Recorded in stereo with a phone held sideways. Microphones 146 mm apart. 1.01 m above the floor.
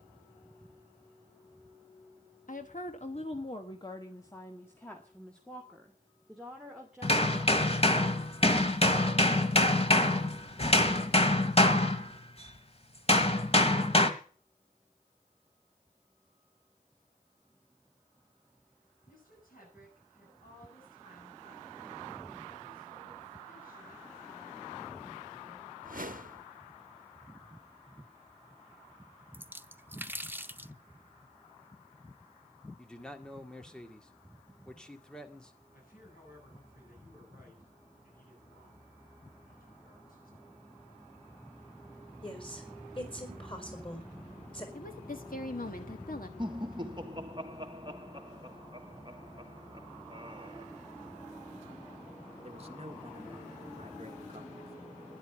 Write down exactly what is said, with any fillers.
I have heard a little more regarding the Siamese cats from Miss Walker, the daughter of General... You do not know Mercedes. What she threatens... I fear, however, Humphrey, that you are right, and he is wrong. Yes, it's impossible. So it was at this very moment that Philip... There was no harm.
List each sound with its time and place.
2.5 s a woman speaking: 65° left (ahead or behind), 1.2 m; by 7.9 s 10° right (ahead or behind), 3 m
7.0 s hammering: 45° left (ahead or behind), 1.5 m
19.1 s a woman speaking: 80° left, 10 m
25.8 s a whoosh: 75° right (ahead or behind), 1.0 m
29.3 s a splash: 15° right (ahead or behind), 0.6 m
32.8 s a man speaking: 5° left (ahead or behind), 2.0 m
35.7 s a man speaking: 85° left, 9 m
42.2 s a woman speaking: 40° left (ahead or behind), 5 m
44.8 s a woman speaking: 80° left, 1.5 m
46.4 s laughter: 35° right (ahead or behind), 1.7 m
52.4 s a man speaking: 45° right (ahead or behind), 1.5 m